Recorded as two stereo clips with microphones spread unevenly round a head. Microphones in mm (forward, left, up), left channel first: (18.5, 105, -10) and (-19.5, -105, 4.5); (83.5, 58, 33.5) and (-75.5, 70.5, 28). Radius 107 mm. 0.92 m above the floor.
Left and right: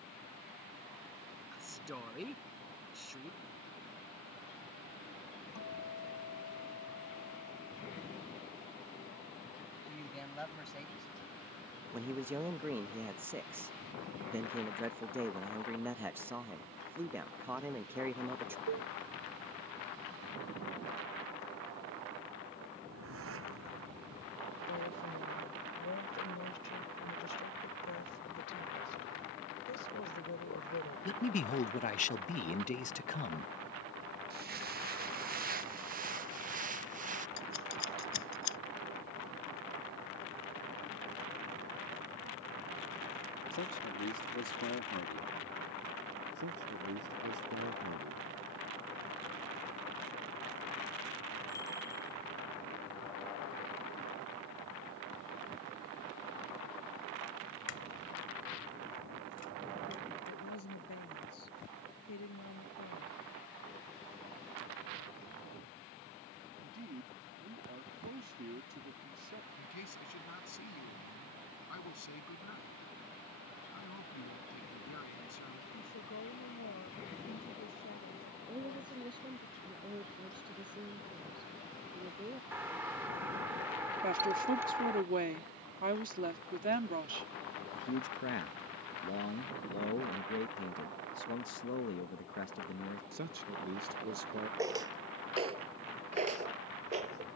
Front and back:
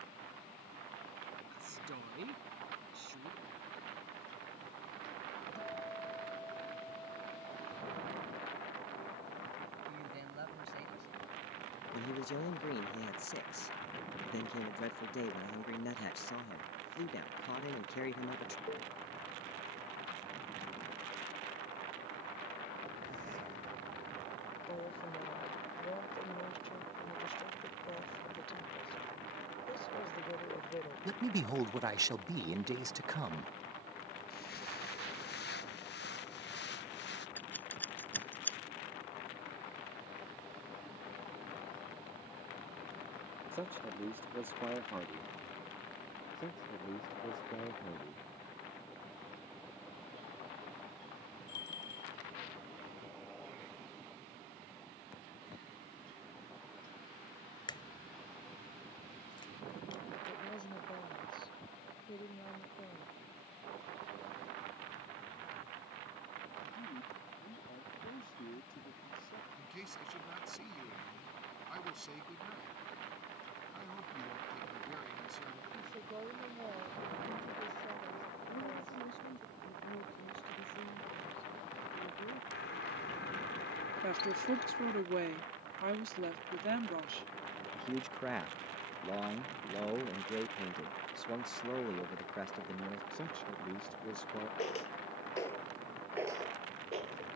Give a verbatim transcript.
Stoi. Shoot. Can you bend up Mercedes? When he was young and green, he had six. Then came a dreadful day when a hungry nuthatch saw him, flew down, caught him, and carried him like a tree. Day of the morning, warmth and moisture from the destructive breath of the tempest. This was the weather of widow. Let me behold what I shall be in days to come. Such, at least, was Squire Hardy. Such, at least, was Squire Hardy. It wasn't a balance, hidden on the phone. Indeed, we are close here to the consent. In case I should not see you again, I will say good night. I hope you won't think me very uncertain. We shall go no more into the shadows of the forest. Only to listen to the birds which to the singing comes. Do you agree? After Fuchs rode away, I was left with Ambrosch. A huge craft, long, low, and grey-painted, swung slowly over the crest of the nearest... Such, at least, was Squire...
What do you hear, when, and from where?
1.5 s a man speaking: 170° left
5.5 s a guitar: 70° left
9.9 s a man speaking: 170° left
11.9 s a man speaking: 20° right
18.7 s a cowbell: 65° right
22.8 s a whoosh: 130° right
24.7 s a woman speaking: 50° left
31.1 s a man speaking: 115° left
34.3 s footsteps: 55° right; by 37.3 s 45° right
37.4 s scissors: 75° left
43.5 s a man speaking: 100° left
46.4 s a man speaking: 80° right
51.5 s a bell: 5° left
57.7 s a crack: 55° left
60.3 s a woman speaking: 60° left
66.6 s a man speaking: 50° right
69.6 s a man speaking: 85° left
75.7 s a woman speaking: 110° left
78.5 s a woman speaking: 30° right
82.5 s a doorbell: 20° right
84.0 s a woman speaking: 155° right
87.7 s a man speaking: 90° left
93.1 s a man speaking: 90° right
94.6 s footsteps: 35° right; by 97.3 s 145° right